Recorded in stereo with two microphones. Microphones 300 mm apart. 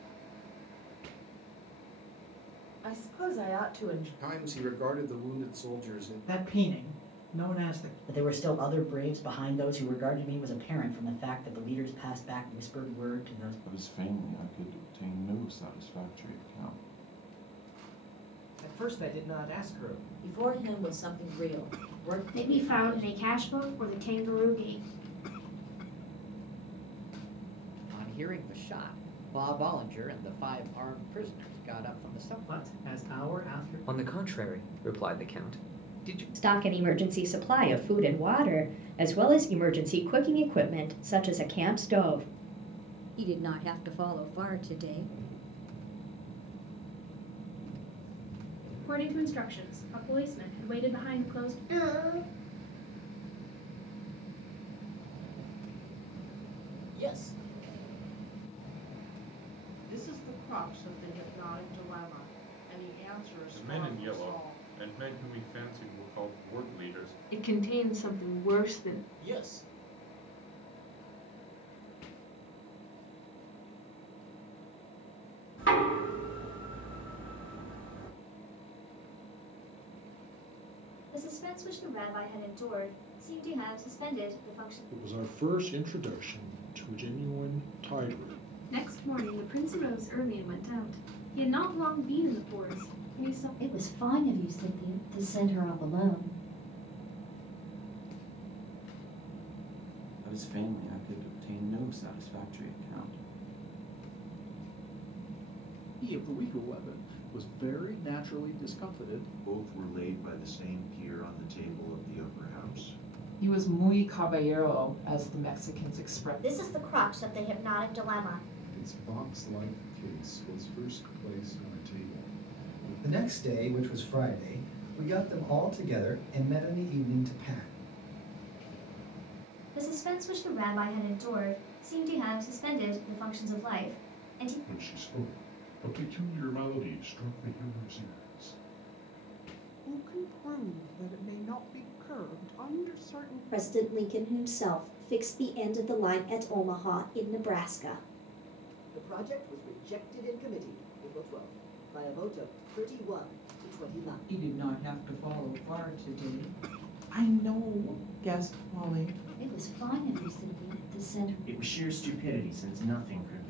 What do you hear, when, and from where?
2.8 s a woman speaking: 65° left (ahead or behind), 2.5 m
4.2 s a man speaking: 30° right (ahead or behind), 0.9 m
6.3 s a man speaking: 65° left (ahead or behind), 1.5 m
8.1 s a man speaking: 5° left (ahead or behind), 1.5 m
13.7 s a man speaking: 15° left (ahead or behind), 0.9 m
18.6 s a man speaking: 70° left (ahead or behind), 1.4 m
20.2 s a woman speaking: 40° left (ahead or behind), 2.5 m
22.3 s a man speaking: 65° left (ahead or behind), 0.5 m
27.9 s a man speaking: 30° right (ahead or behind), 0.5 m
32.5 s a man speaking: 10° left (ahead or behind), 1.5 m
33.9 s a man speaking: 5° left (ahead or behind), 0.7 m
36.4 s a woman speaking: 30° right (ahead or behind), 0.7 m
43.2 s a woman speaking: 50° right (ahead or behind), 0.5 m
48.8 s a woman speaking: 35° left (ahead or behind), 1.9 m
51.7 s a child speaking: 55° right (ahead or behind), 1.2 m
56.9 s a man speaking: 40° left (ahead or behind), 2.5 m
59.9 s a woman speaking: 40° left (ahead or behind), 1.9 m
63.5 s a man speaking: 50° right (ahead or behind), 1.0 m
67.3 s a woman speaking: 85° left, 0.7 m
69.2 s a man speaking: 70° right (ahead or behind), 1.6 m
75.6 s knocking: 40° left (ahead or behind), 1.9 m
81.1 s a woman speaking: 55° left (ahead or behind), 1.6 m
84.9 s a man speaking: 25° right (ahead or behind), 0.7 m
88.7 s a woman speaking: 60° left (ahead or behind), 2.5 m
93.6 s a woman speaking: 35° left (ahead or behind), 2.0 m
100.2 s a man speaking: 40° right (ahead or behind), 1.5 m
106.0 s a man speaking: 15° left (ahead or behind), 0.6 m
109.4 s a man speaking: 65° left (ahead or behind), 2.5 m
113.4 s a woman speaking: 65° left (ahead or behind), 1.2 m
116.4 s a woman speaking: 20° right (ahead or behind), 1.1 m
118.7 s a man speaking: 10° left (ahead or behind), 1.6 m
123.0 s a man speaking: 70° right (ahead or behind), 1.5 m
129.8 s a woman speaking: 70° right (ahead or behind), 1.1 m
134.7 s a man speaking: 25° left (ahead or behind), 2 m
139.9 s a woman speaking: 15° left (ahead or behind), 0.5 m
143.5 s a woman speaking: 25° left (ahead or behind), 0.6 m
148.9 s a man speaking: 65° left (ahead or behind), 1.6 m
154.3 s a woman speaking: 60° left (ahead or behind), 2.5 m
157.1 s a woman speaking: 10° right (ahead or behind), 0.9 m
159.4 s a woman speaking: 30° left (ahead or behind), 1.7 m
161.5 s a man speaking: 25° left (ahead or behind), 2.5 m